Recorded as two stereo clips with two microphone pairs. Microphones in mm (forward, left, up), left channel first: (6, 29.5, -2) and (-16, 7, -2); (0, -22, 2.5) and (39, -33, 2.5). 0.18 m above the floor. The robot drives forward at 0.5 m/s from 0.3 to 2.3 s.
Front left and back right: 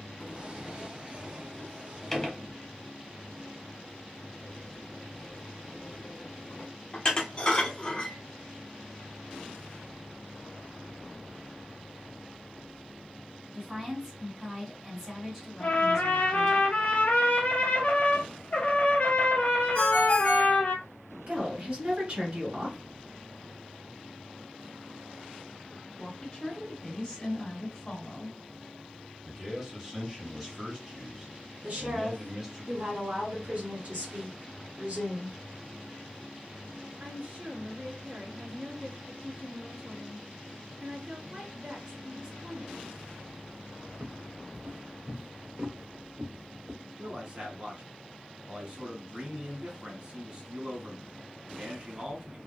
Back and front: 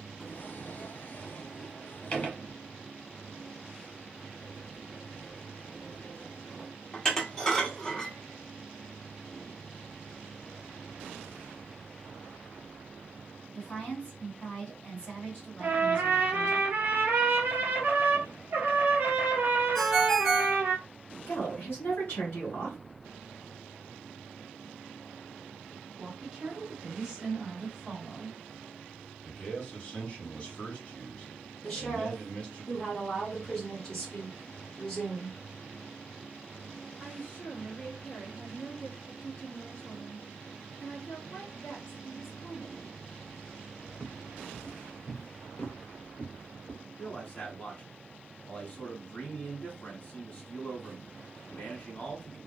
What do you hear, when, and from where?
0.2 s a sliding door: 50° left, 1.2 m; by 6.7 s 120° left, 1.1 m
6.9 s dishes clattering: 90° left, 0.9 m
13.5 s a woman speaking: 145° left, 1.9 m
15.6 s a trumpet: 15° left, 0.8 m
19.8 s a ringtone: 75° left, 0.7 m
21.3 s a woman speaking: straight behind, 2.5 m
26.0 s a woman speaking: 65° left, 1.4 m
29.2 s a man speaking: 170° left, 1.5 m
31.6 s a woman speaking: 145° right, 1.9 m
37.0 s a woman speaking: 170° right, 1.8 m
43.9 s footsteps: 110° right, 0.8 m; by 46.8 s 155° right, 2 m
47.0 s a man speaking: 175° right, 1.3 m